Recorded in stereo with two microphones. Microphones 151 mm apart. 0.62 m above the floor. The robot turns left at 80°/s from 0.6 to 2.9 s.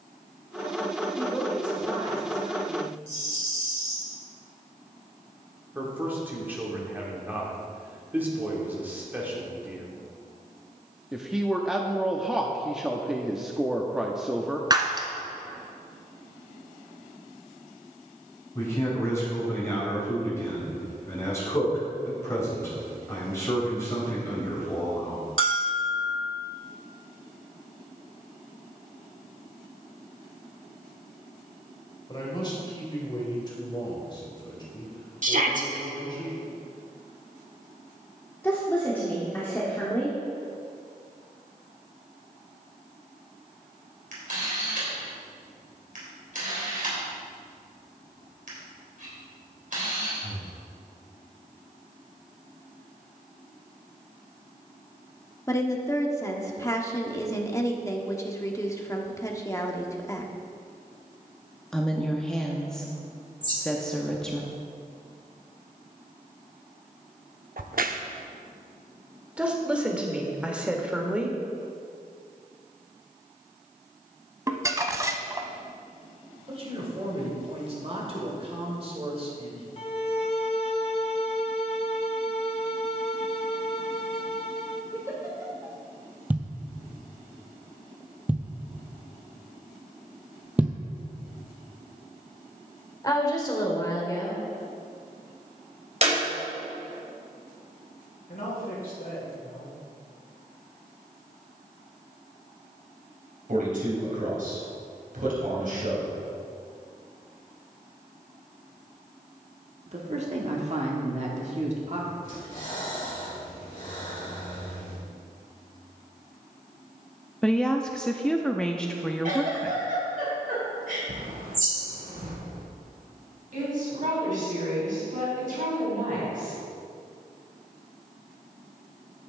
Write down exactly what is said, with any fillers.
Her first two children having died, this boy was especially dear. "If he were Admiral Hawke, he shall pay his score," cried Silver. "We can't risk opening out our food again, and as cook, at present, I am serving something under for home." "But I mustn't keep you waiting too long," said Fledgley. "Shut! Just listen to me," I said firmly. But in the third sense, passion is in anything which is reduced from potentiality to act. "I'm in your hands," said Sir Richmond. "Just listen to me," I said firmly. Such uniformity points not to a common source in Oh, just a little while ago. And I'll fix that, you know. forty-two across. Put on a show. The first thing I find in that disused pocket. But he asks if you've arranged for your workmen. It's rather serious, but it's rather nice.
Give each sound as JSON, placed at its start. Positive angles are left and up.
{"t": 1.2, "sound": "a woman speaking", "azimuth_deg": 35, "distance_m": 1.4}
{"t": 3.1, "sound": "a rattle", "side_deg": -55, "distance_m": 3.0}
{"t": 5.8, "sound": "a man speaking", "side_deg": -10, "distance_m": 2.0}
{"t": 11.1, "sound": "a man speaking", "side_deg": -5, "distance_m": 0.7}
{"t": 14.7, "sound": "breaking glass", "side_deg": -25, "distance_m": 1.1}
{"t": 18.6, "sound": "a man speaking", "side_deg": 20, "distance_m": 3.5}
{"t": 25.4, "sound": "a bell", "side_deg": 35, "distance_m": 1.5}
{"t": 32.1, "sound": "a man speaking", "side_deg": 30, "distance_m": 2.5}
{"t": 35.2, "sound": "a shout", "side_deg": -60, "distance_m": 1.4}
{"t": 38.4, "sound": "a woman speaking", "side_deg": 15, "distance_m": 1.3}
{"t": 44.1, "sound": "a camera shutter", "side_deg": -60, "distance_m": 3.0}
{"t": 50.2, "sound": "breathing", "side_deg": -55, "distance_m": 3.0}
{"t": 55.5, "sound": "a woman speaking", "side_deg": 20, "distance_m": 1.0}
{"t": 61.7, "sound": "a woman speaking", "side_deg": 5, "distance_m": 0.7}
{"t": 63.4, "sound": "a bird", "side_deg": -30, "distance_m": 2.0}
{"t": 67.6, "sound": "a crack", "side_deg": -70, "distance_m": 0.6}
{"t": 69.4, "sound": "a woman speaking", "side_deg": -10, "distance_m": 1.5}
{"t": 74.5, "sound": "crumpling", "side_deg": -20, "distance_m": 0.7}
{"t": 76.5, "sound": "a man speaking", "side_deg": -40, "distance_m": 2.5}
{"t": 79.8, "sound": "a violin", "side_deg": 40, "distance_m": 0.7}
{"t": 84.9, "sound": "a giggle", "side_deg": -20, "distance_m": 2.0}
{"t": 86.3, "sound": "a thud", "side_deg": -10, "distance_m": 0.8}
{"t": 93.0, "sound": "a woman speaking", "side_deg": 25, "distance_m": 1.9}
{"t": 96.0, "sound": "a clap", "side_deg": -45, "distance_m": 3.0}
{"t": 98.3, "sound": "a man speaking", "side_deg": 65, "distance_m": 3.0}
{"t": 103.5, "sound": "a man speaking", "side_deg": -65, "distance_m": 3.5}
{"t": 109.9, "sound": "a man speaking", "side_deg": -45, "distance_m": 1.3}
{"t": 112.2, "sound": "breathing", "side_deg": 55, "distance_m": 3.0}
{"t": 117.4, "sound": "a woman speaking", "side_deg": 5, "distance_m": 0.6}
{"t": 119.2, "sound": "a giggle", "side_deg": -65, "distance_m": 3.0}
{"t": 121.1, "sound": "a bird", "side_deg": -75, "distance_m": 2.0}
{"t": 123.5, "sound": "a woman speaking", "side_deg": -65, "distance_m": 3.5}